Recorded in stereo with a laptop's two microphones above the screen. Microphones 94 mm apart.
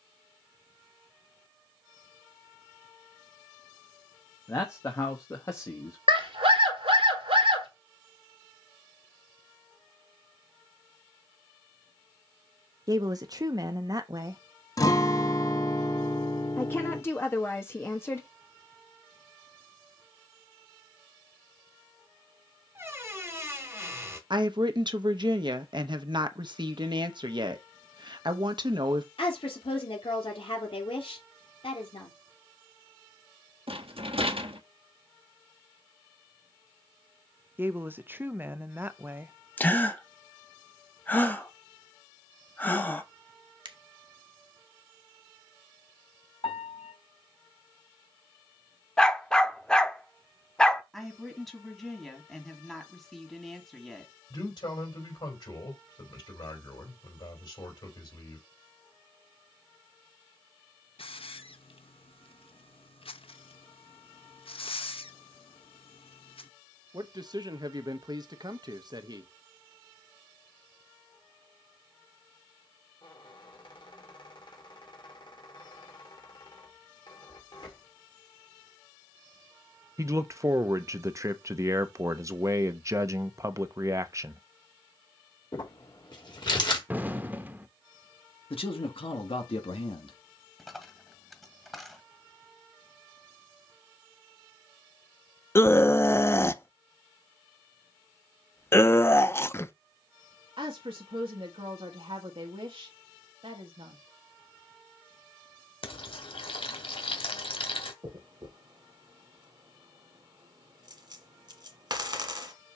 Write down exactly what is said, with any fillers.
That's the house the hussies. Gable is a true man in that way. I cannot do otherwise, he answered. I have written to Virginia and have not received an answer yet. I want to know if... As for supposing that girls are to have what they wish, that is none. Gable is a true man in that way. I have written to Virginia and have not received an answer yet. Do tell him to be punctual, said Mister Magdalen when Vavasor took his leave. What decision have you been pleased to come to, said he. He looked forward to the trip to the airport as a way of judging public reaction. The children of Connell got the upper hand. As for supposing that girls are to have what they wish, that is none.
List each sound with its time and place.
4.5 s a man speaking: 30° left (ahead or behind), 1.1 m
6.1 s a scream: 75° right (ahead or behind), 2.5 m
12.9 s a woman speaking: 40° right (ahead or behind), 0.6 m
14.8 s a guitar: 35° left (ahead or behind), 1.3 m
16.6 s a woman speaking: 25° left (ahead or behind), 1.1 m
22.8 s a squeak: 25° right (ahead or behind), 1.0 m
24.3 s a woman speaking: 55° right (ahead or behind), 1.0 m
29.2 s a woman speaking: 75° left (ahead or behind), 3 m
33.7 s a rattle: 75° right (ahead or behind), 0.9 m
37.6 s a woman speaking: 20° right (ahead or behind), 0.7 m
39.6 s a gasp: 20° left (ahead or behind), 0.7 m
43.6 s a finger snap: 55° right (ahead or behind), 0.7 m
46.4 s a piano: 70° left (ahead or behind), 3 m
49.0 s a dog barking: 10° left (ahead or behind), 0.6 m
50.9 s a woman speaking: 5° left (ahead or behind), 2 m
54.3 s a man speaking: 50° left (ahead or behind), 4.5 m
61.0 s a hiss: 80° left, 0.6 m
66.9 s a man speaking: 45° right (ahead or behind), 0.9 m
73.0 s a squeak: 55° left (ahead or behind), 2 m
80.0 s a man speaking: 35° right (ahead or behind), 0.7 m
85.5 s crumpling: 50° left (ahead or behind), 3 m
86.9 s an explosion: 20° right (ahead or behind), 0.6 m
88.5 s a man speaking: 75° left (ahead or behind), 1.6 m
90.6 s a dropped coin: centre (ahead or behind), 2.0 m
95.5 s a scream: 25° left (ahead or behind), 0.6 m
100.6 s a woman speaking: 70° right (ahead or behind), 1.4 m
105.8 s frying: 70° left (ahead or behind), 1.4 m
108.0 s a dropped coin: 45° right (ahead or behind), 1.6 m